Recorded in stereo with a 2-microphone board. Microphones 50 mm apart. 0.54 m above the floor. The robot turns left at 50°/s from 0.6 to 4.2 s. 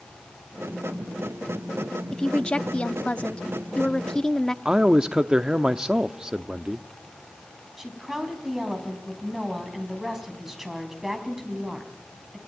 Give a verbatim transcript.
If you reject the unpleasant, you are repeating the mechanism. I always cut their hair myself, said Wendy. She crowded the elephant with Noah and the rest of his charge back into the ark.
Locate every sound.
2.1 s a woman speaking: 15° left (ahead or behind), 0.7 m
4.7 s a man speaking: 15° right (ahead or behind), 0.6 m
7.8 s a woman speaking: 10° right (ahead or behind), 4 m